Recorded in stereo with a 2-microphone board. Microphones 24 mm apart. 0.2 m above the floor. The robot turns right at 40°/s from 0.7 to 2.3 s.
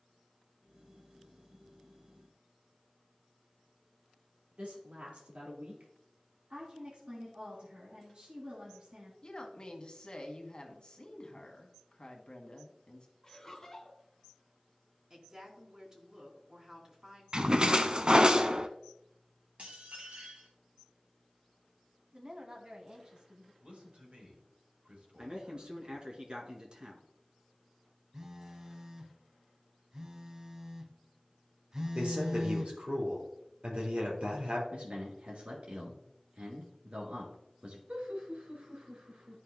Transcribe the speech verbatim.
This lasts about a week. I can explain it all to her, and she will understand. You don't mean to say you haven't seen her, cried Brenda. In... Exactly where to look or how to find her. The men are not very anxious to be... Listen to me, Crystal. I met him soon after he got into town. They said that he was cruel, and that he had a bad habit. Miss Bennet had slept ill, and, though up, was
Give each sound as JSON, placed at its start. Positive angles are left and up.
{"t": 4.6, "sound": "a woman speaking", "side_deg": -75, "distance_m": 3.5}
{"t": 6.5, "sound": "a woman speaking", "side_deg": -50, "distance_m": 2.0}
{"t": 9.2, "sound": "a woman speaking", "side_deg": 40, "distance_m": 1.4}
{"t": 13.2, "sound": "laughter", "side_deg": 20, "distance_m": 2.0}
{"t": 15.1, "sound": "a woman speaking", "side_deg": -30, "distance_m": 2.0}
{"t": 17.3, "sound": "a splash", "side_deg": -40, "distance_m": 0.6}
{"t": 19.6, "sound": "dishes clattering", "side_deg": -75, "distance_m": 2.5}
{"t": 22.1, "sound": "a woman speaking", "side_deg": -35, "distance_m": 1.2}
{"t": 23.6, "sound": "a man speaking", "side_deg": -60, "distance_m": 3.5}
{"t": 25.2, "sound": "a man speaking", "side_deg": -40, "distance_m": 1.9}
{"t": 28.1, "sound": "a phone buzzing", "side_deg": -25, "distance_m": 0.8}
{"t": 31.9, "sound": "a man speaking", "side_deg": -60, "distance_m": 4.0}
{"t": 34.7, "sound": "a man speaking", "side_deg": -65, "distance_m": 2.5}
{"t": 37.9, "sound": "laughter", "side_deg": -60, "distance_m": 3.5}